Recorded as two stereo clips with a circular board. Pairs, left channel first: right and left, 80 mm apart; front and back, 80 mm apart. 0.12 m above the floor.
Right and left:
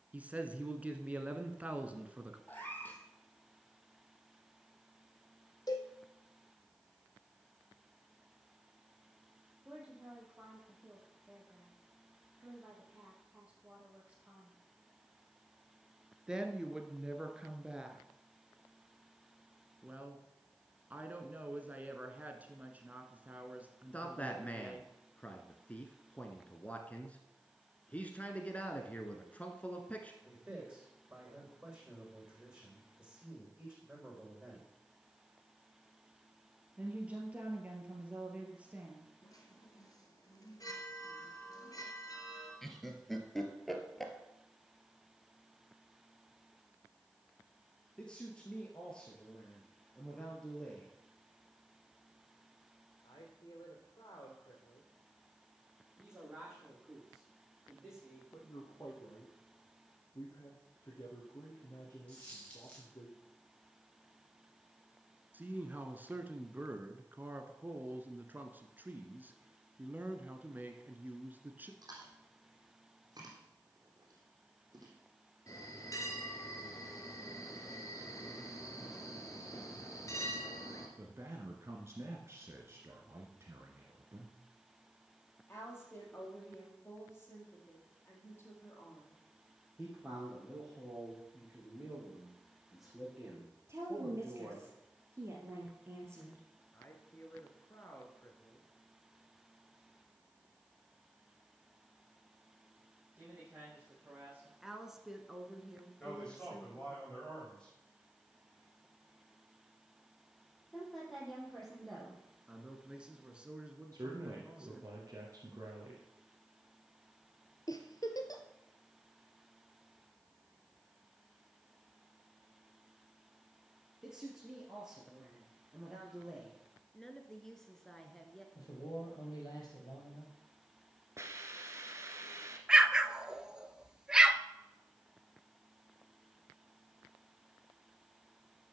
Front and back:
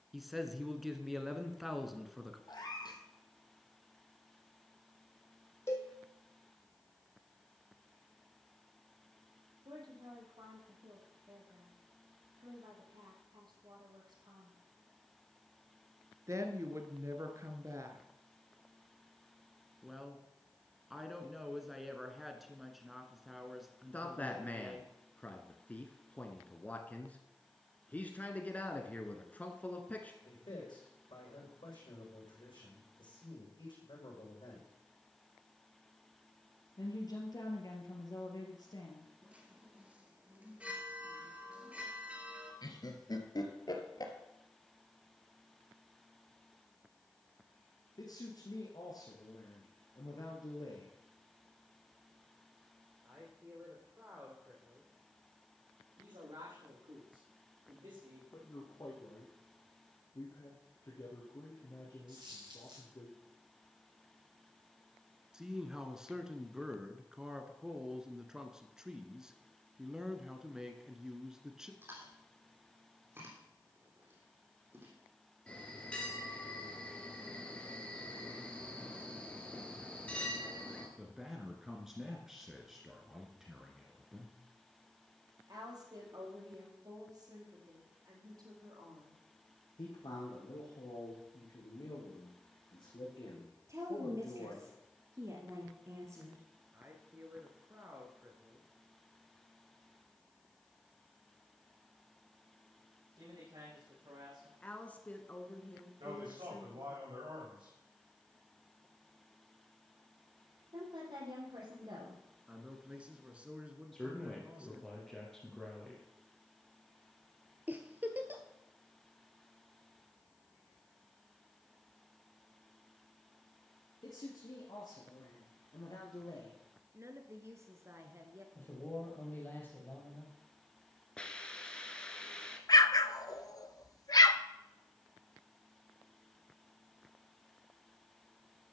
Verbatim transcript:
He says he will give me eleven thousand for the... Word to tell is bound for field fairground. Going by the path past Waterworks Pond. Then you would never come back. Well, I don't know as I ever had too much in office hours. Stop that man, cried the thief, pointing to Watkins. He's trying to get out of here with a trunk full of pictures. It fits, by unquestionable tradition, the scene of each memorable event. Then he jumped down again from his elevated stand. It suits me also, Leonard, and without delay. I feel it a proud privilege. These are rational proofs. In this age, but you're quite right. We've had together great imaginations, often great. Seeing how a certain bird carved holes in the trunks of trees, he learned how to make and use the chip. The banner comes next, said Starlight, tearing it open. Alice bent over him full sympathy, and he took her arm. He found a little hole into the mailroom and slipped in. Tell me, mistress, he at length answered. I feel it a proud privilege. Timothy kindness to harass him. Alice bent over him. Now they stop and lie on their arms. Don't let that young person go. I know places where soldiers wouldn't... Certainly, replied Jackson Crowley. It suits me also, Leonard, and without delay. None of the uses I have yet... If the war only lasted long enough.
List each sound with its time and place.
0.1 s a man speaking: 95° left, 1.1 m
2.5 s a cat meowing: 25° right, 1.7 m
5.7 s a cowbell: 55° right, 1.8 m
9.7 s a woman speaking: 165° left, 3.5 m
16.3 s a woman speaking: 165° left, 1.3 m
19.8 s a woman speaking: 95° left, 1.2 m
23.9 s a man speaking: 40° right, 1.1 m
30.2 s a man speaking: 15° left, 5 m
36.8 s a woman speaking: 20° left, 2.0 m
39.2 s a chime: 110° right, 1.8 m
42.6 s laughter: 5° right, 2.0 m
48.0 s a man speaking: 15° right, 1.9 m
53.0 s a man speaking: 115° right, 3 m
56.0 s a man speaking: 170° left, 6.5 m
58.3 s a man speaking: 40° right, 3 m
62.1 s a dropped coin: 165° right, 3.5 m
65.3 s a man speaking: 105° left, 1.1 m
71.8 s chewing: 120° left, 3.5 m
75.5 s a bell: 70° right, 2 m
81.0 s a man speaking: 100° left, 1.6 m
85.5 s a woman speaking: 150° right, 4 m
89.8 s a man speaking: 5° left, 4 m
93.7 s a woman speaking: 140° left, 2.5 m
96.7 s a man speaking: 135° right, 1.8 m
103.2 s a man speaking: 160° left, 6 m
104.6 s a woman speaking: 20° left, 1.3 m
106.0 s a man speaking: 170° right, 7.5 m
110.7 s a woman speaking: straight behind, 5.5 m
112.5 s a man speaking: 140° left, 1.7 m
113.9 s a man speaking: 85° left, 2.5 m
117.7 s a giggle: 115° right, 1.2 m
124.0 s a man speaking: 10° left, 2.5 m
126.9 s a woman speaking: 170° right, 1.4 m
128.6 s a man speaking: 60° right, 4 m
131.2 s a hiss: 70° left, 1.2 m
132.7 s an explosion: 10° left, 0.6 m